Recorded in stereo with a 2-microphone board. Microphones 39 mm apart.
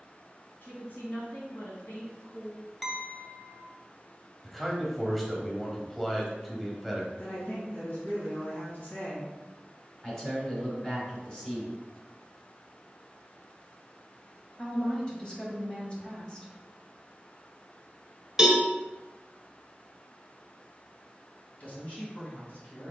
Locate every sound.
0.6 s a woman speaking: 55° left (ahead or behind), 1.8 m
2.8 s a clink: centre (ahead or behind), 0.5 m
4.4 s a man speaking: 5° left (ahead or behind), 1.0 m
7.2 s a woman speaking: 55° left (ahead or behind), 1.7 m
10.0 s a man speaking: 20° left (ahead or behind), 1.9 m
14.6 s a woman speaking: 25° left (ahead or behind), 1.2 m
18.4 s a cowbell: 10° right (ahead or behind), 1.0 m
21.6 s a woman speaking: 45° left (ahead or behind), 1.9 m